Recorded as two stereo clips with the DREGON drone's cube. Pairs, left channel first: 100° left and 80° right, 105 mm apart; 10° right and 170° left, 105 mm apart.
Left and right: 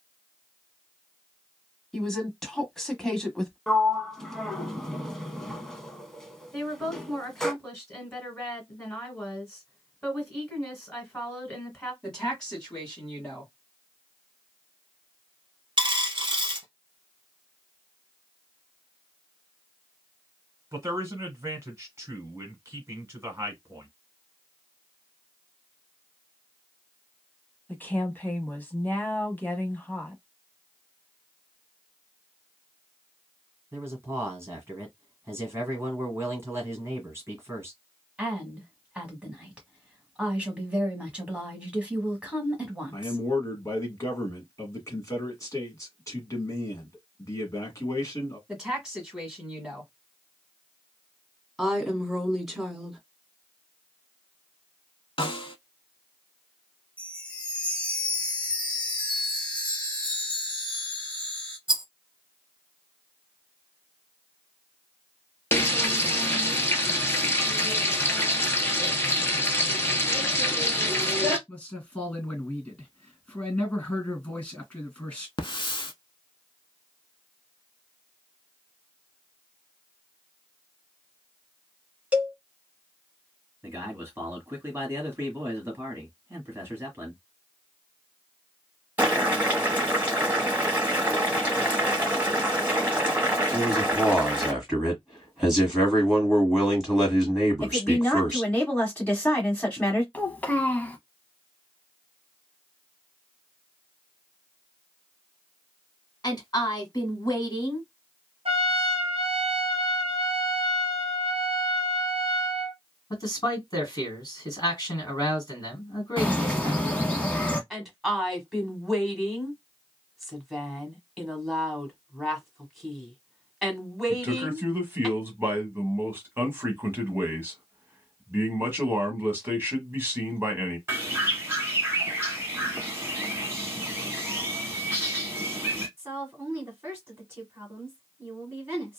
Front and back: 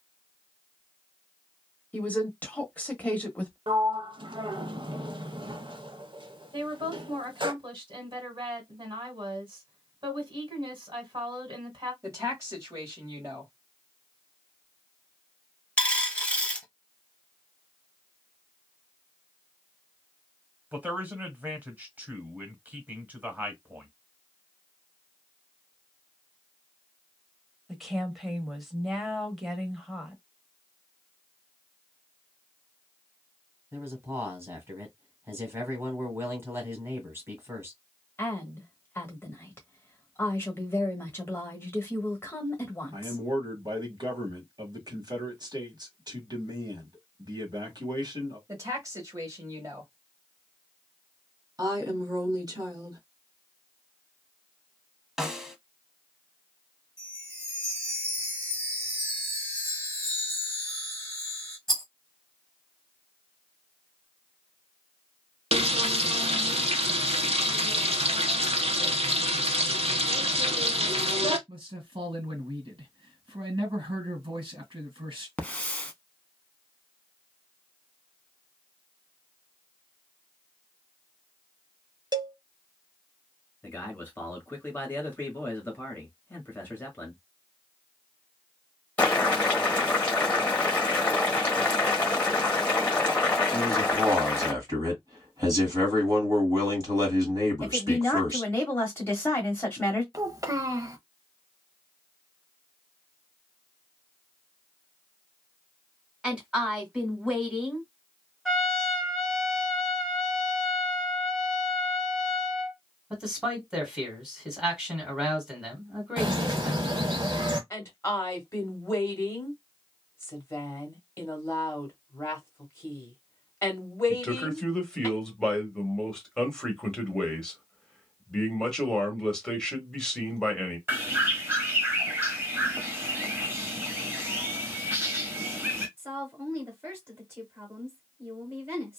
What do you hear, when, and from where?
1.9 s a woman speaking: 25° left, 0.9 m
3.7 s a sliding door: 175° right, 0.5 m
6.5 s a woman speaking: 175° left, 1.8 m
12.0 s a woman speaking: 175° left, 1.7 m
15.8 s a dropped coin: 85° right, 0.7 m
20.7 s a man speaking: 125° right, 1.3 m
27.7 s a woman speaking: 80° left, 0.9 m
33.7 s a man speaking: 130° right, 1.4 m
38.2 s a woman speaking: 20° right, 1.2 m
42.9 s a man speaking: 145° left, 1.3 m
48.5 s a woman speaking: 160° right, 1.3 m
51.6 s a woman speaking: 170° right, 1.6 m
55.2 s a snare drum: 85° left, 0.6 m
57.0 s a chime: 155° left, 1.2 m
61.7 s a rattle: 95° right, 1.0 m
65.5 s frying: 165° left, 0.8 m
71.5 s a man speaking: 170° left, 1.9 m
75.4 s a hiss: 65° left, 0.6 m
82.1 s a cowbell: 150° right, 0.7 m
83.6 s a man speaking: 55° right, 1.6 m
89.0 s boiling: 50° right, 1.3 m
93.5 s a man speaking: 175° right, 1.8 m
97.6 s a woman speaking: 35° left, 1.1 m
100.1 s a child speaking: 155° left, 0.6 m
106.2 s a woman speaking: 95° left, 1.4 m
108.5 s a trumpet: 95° right, 1.0 m
113.1 s a man speaking: 90° left, 2.0 m
116.2 s a bird: 170° left, 1.0 m
117.7 s a woman speaking: 10° left, 1.2 m
124.1 s a man speaking: 85° right, 1.1 m
130.9 s a bird: 130° right, 1.0 m
136.0 s a woman speaking: 135° right, 1.3 m